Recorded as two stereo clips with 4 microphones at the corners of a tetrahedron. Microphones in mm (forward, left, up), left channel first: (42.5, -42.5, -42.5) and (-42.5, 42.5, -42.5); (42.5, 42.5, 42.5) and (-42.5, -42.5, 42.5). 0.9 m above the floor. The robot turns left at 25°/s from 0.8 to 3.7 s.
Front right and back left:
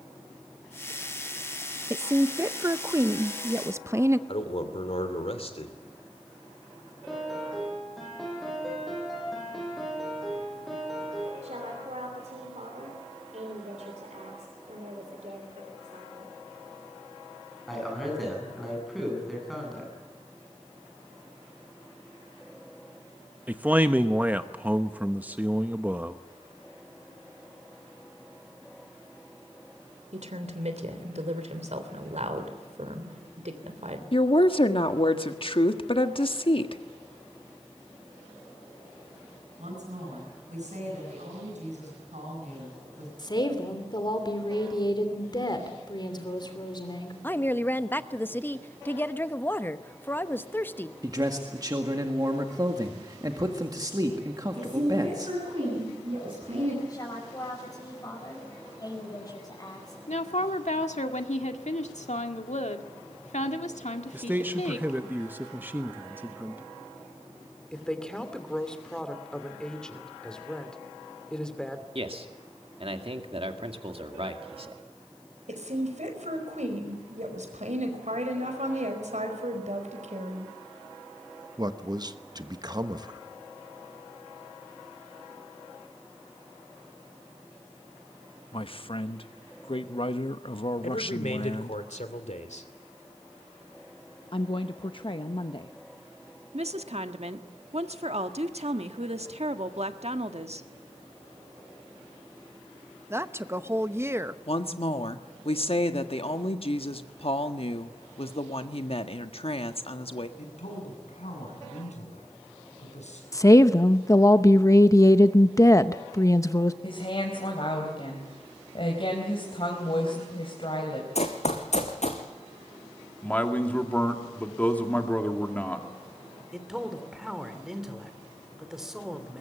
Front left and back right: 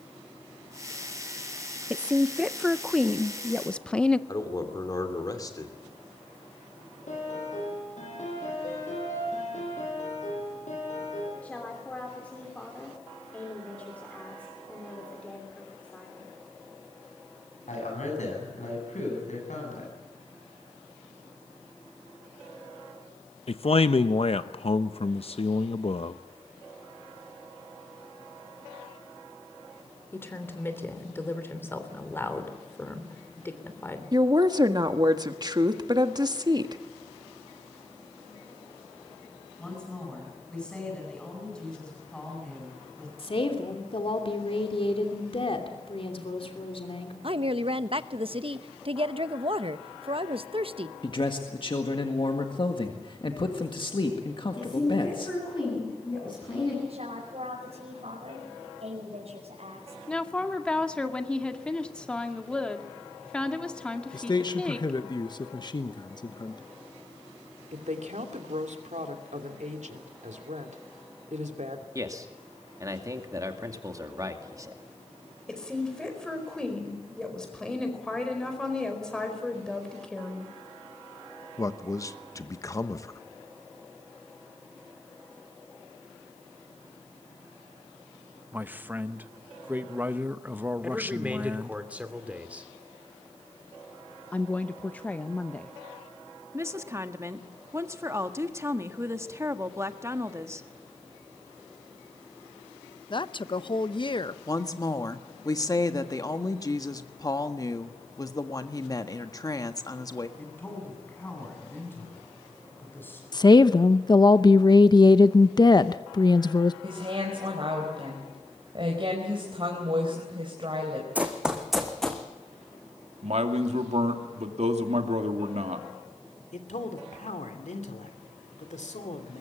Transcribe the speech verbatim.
It seemed fit for a queen, yet was plain. I don't want Bernard arrested. Shall I pour out the tea, Father? Annie ventured to ask, when there was again perfect silence. I honor them, and I approve of their conduct. A flaming lamp hung from the ceiling above. He turned to Midget and delivered himself in a loud, firm, dignified. Your words are not words of truth, but of deceit. Once more, we say that the only Jesus Paul knew was save them, they'll all be radiated and dead. Brienne's voice rose in anger. I merely ran back to the city to get a drink of water, for I was thirsty. He dressed the children in warmer clothing and put them to sleep in comfortable beds. For a queen, yet was plain. Shall I pour out the tea, Father? Annie ventured to ask. Now Farmer Bowser, when he had finished sawing the wood, found it was time to feed the pig. The state should prohibit the use of machine guns in hunting. If they count the gross product of an agent as rent, it is bad. Yes, and I think that our principals are right, he said. It seemed fit for a queen, yet was plain and quiet enough on the outside for a dove to carry. What was to become of her? My friend, great writer of our Edward Russian remained land. in court several days. I'm going to portray on Monday. Missus Condiment, once for all, do tell me who this terrible Black Donald is. That took a whole year. Once more, we say that the only Jesus Paul knew was the one he met in a trance on his way. Save them, they'll all be radiated and dead, Brienne's voice. His hands went out again. And again his tongue moistened his dry lips. My wings were burnt, but those of my brother were not. It told of power and intellect, but the soul of man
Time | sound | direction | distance
1.9 | a woman speaking | 160° left | 0.7 m
4.3 | a man speaking | 15° right | 3 m
7.1 | a piano | 45° left | 9 m
11.4 | a woman speaking | 125° left | 3 m
17.7 | a man speaking | 45° left | 9.5 m
23.5 | a man speaking | 60° left | 0.7 m
30.1 | a woman speaking | 115° left | 3 m
34.1 | a woman speaking | 80° right | 1.5 m
39.6 | a woman speaking | 125° left | 9.5 m
43.2 | a woman speaking | 5° left | 3 m
47.2 | a woman speaking | 115° right | 1.0 m
51.0 | a man speaking | 85° left | 1.8 m
54.6 | a woman speaking | 95° left | 9 m
56.9 | a woman speaking | 105° right | 5.5 m
60.1 | a woman speaking | 35° right | 1.8 m
64.1 | a man speaking | 70° left | 1.0 m
67.7 | a woman speaking | 130° right | 2.5 m
72.0 | a man speaking | 165° left | 2 m
75.5 | a woman speaking | 130° left | 5 m
81.6 | a man speaking | 100° left | 1.1 m
88.5 | a man speaking | 65° right | 1.0 m
90.8 | a man speaking | 55° right | 2.5 m
94.3 | a woman speaking | 30° right | 0.8 m
96.5 | a woman speaking | 160° left | 1.4 m
103.1 | a woman speaking | 75° left | 0.8 m
104.5 | a woman speaking | 15° right | 1.4 m
110.4 | a man speaking | 30° right | 7.5 m
113.3 | a woman speaking | 5° left | 0.6 m
116.8 | a woman speaking | 90° right | 3.5 m
121.2 | running footsteps | 60° right | 2.5 m
123.2 | a man speaking | 120° right | 2.5 m
126.5 | a man speaking | 50° left | 2.5 m